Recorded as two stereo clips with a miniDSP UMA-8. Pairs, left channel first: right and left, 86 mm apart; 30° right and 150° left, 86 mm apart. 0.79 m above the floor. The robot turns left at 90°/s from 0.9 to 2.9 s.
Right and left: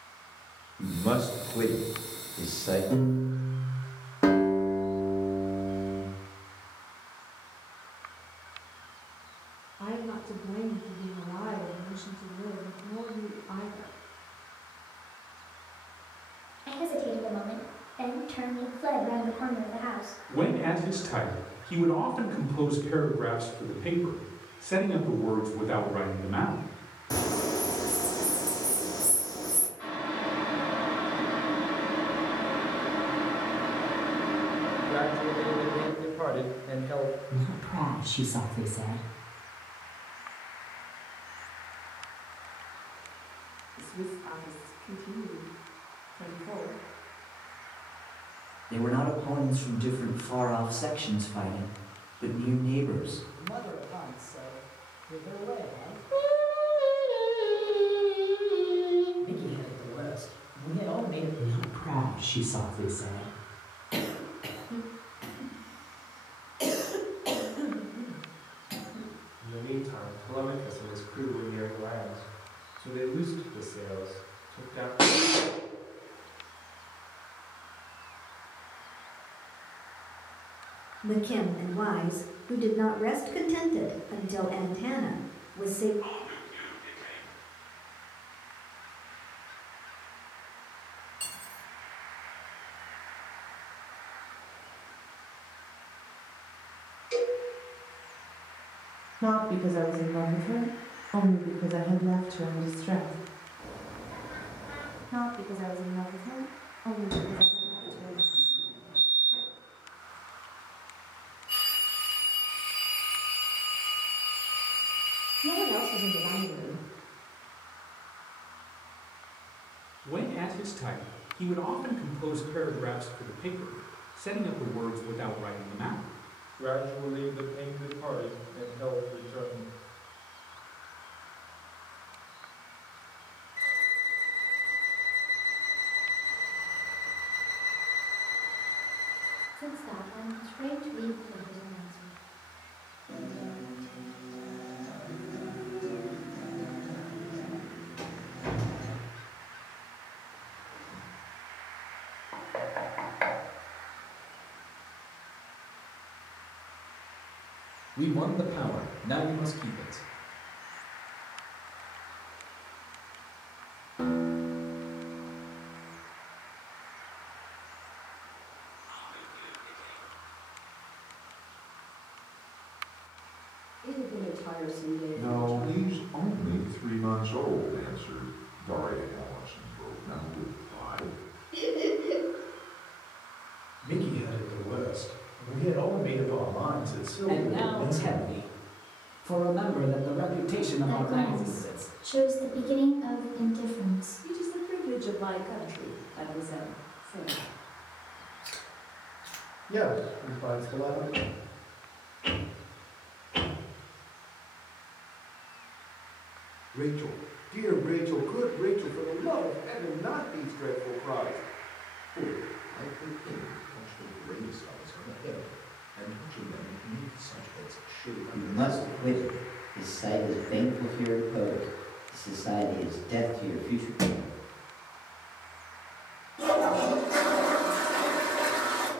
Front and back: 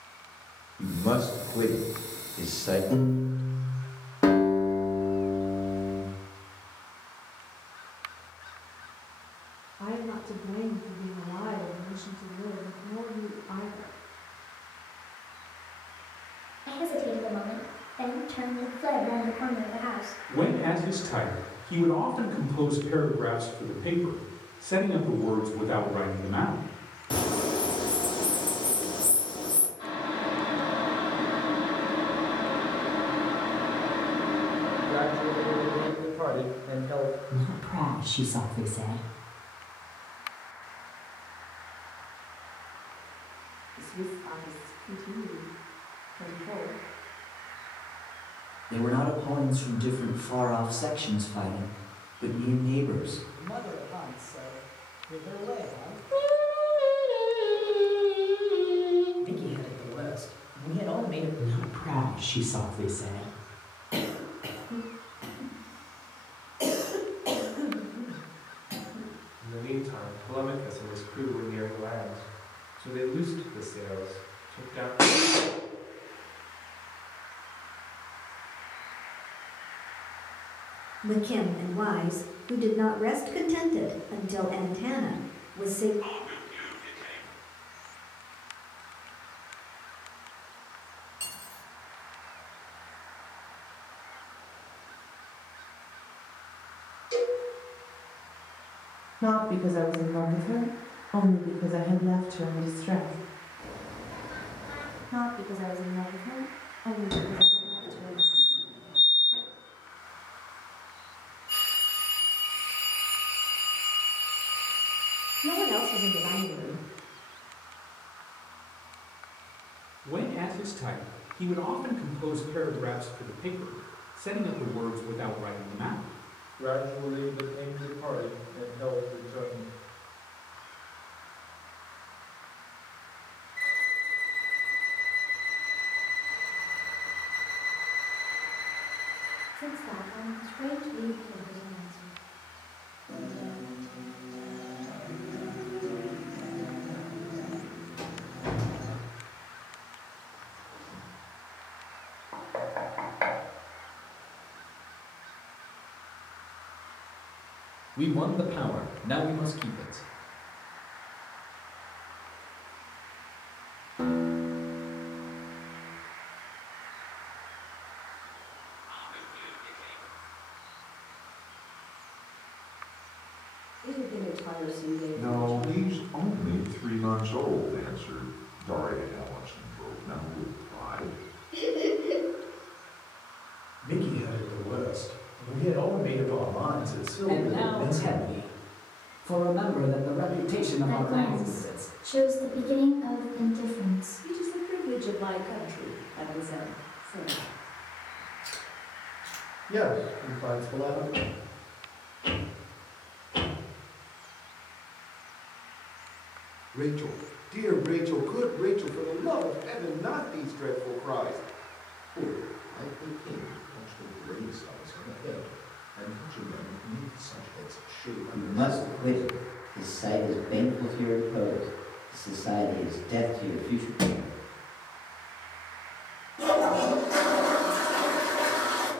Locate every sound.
0.8 s a man speaking: 30° left, 0.7 m; by 2.8 s 140° right, 0.7 m
2.9 s a piano: 40° right, 1.2 m
4.2 s a guitar: 55° right, 0.9 m
9.8 s a woman speaking: 15° right, 0.6 m
16.7 s a woman speaking: straight ahead, 1.3 m
20.3 s a man speaking: 15° right, 1.1 m
27.1 s a bird: 45° right, 0.5 m
29.8 s boiling: 20° right, 1.7 m
34.9 s a man speaking: straight behind, 0.5 m
37.3 s a woman speaking: 130° left, 0.8 m
43.8 s a woman speaking: 140° left, 0.7 m
48.7 s a man speaking: 20° right, 1.2 m
53.4 s a man speaking: 65° left, 1.3 m
56.1 s singing: 70° right, 0.6 m
59.2 s a man speaking: 115° right, 1.0 m
61.4 s a woman speaking: 120° right, 0.8 m
63.9 s a cough: straight behind, 1.0 m
69.4 s a man speaking: 65° left, 1.4 m
75.0 s a drill: 90° right, 1.0 m
81.0 s a woman speaking: 155° right, 0.6 m
86.0 s whispering: 120° right, 0.7 m
91.2 s cutlery clinking: 155° right, 0.8 m
97.1 s a cowbell: 10° right, 1.7 m
99.2 s a woman speaking: 25° left, 0.6 m
103.6 s a bird: 20° right, 1.4 m
105.1 s a woman speaking: 140° left, 0.8 m
107.1 s a fire alarm: 70° left, 1.4 m
111.5 s a phone ringing: 80° right, 1.2 m
115.4 s a woman speaking: 90° left, 0.6 m
120.0 s a man speaking: straight behind, 0.6 m
126.6 s a man speaking: 5° left, 0.9 m
133.6 s a violin: 35° left, 0.9 m
139.6 s a woman speaking: straight ahead, 1.4 m
143.1 s a guitar: 60° right, 1.3 m
148.0 s a rattle: 10° right, 1.4 m
152.3 s knocking: 175° right, 0.6 m
158.0 s a man speaking: 95° right, 0.5 m
164.0 s a guitar: 160° right, 1.3 m
168.9 s whispering: 85° left, 1.1 m
173.8 s a woman speaking: 40° right, 2.0 m
175.2 s a man speaking: 85° left, 0.9 m
181.5 s laughter: 90° right, 1.8 m
183.8 s a man speaking: 85° right, 1.9 m
187.3 s a man speaking: straight ahead, 0.7 m
190.9 s a woman speaking: 65° right, 2.0 m
194.2 s a woman speaking: 30° right, 1.9 m
197.3 s chewing: 155° right, 0.9 m
199.7 s a man speaking: 85° right, 1.1 m
201.1 s a whoosh: 10° right, 0.7 m
206.7 s a man speaking: 125° right, 0.9 m
212.2 s a man speaking: 60° right, 2.0 m
218.3 s a man speaking: 50° right, 1.6 m
224.0 s a thud: 130° left, 0.5 m
226.4 s a toilet flushing: 85° right, 1.9 m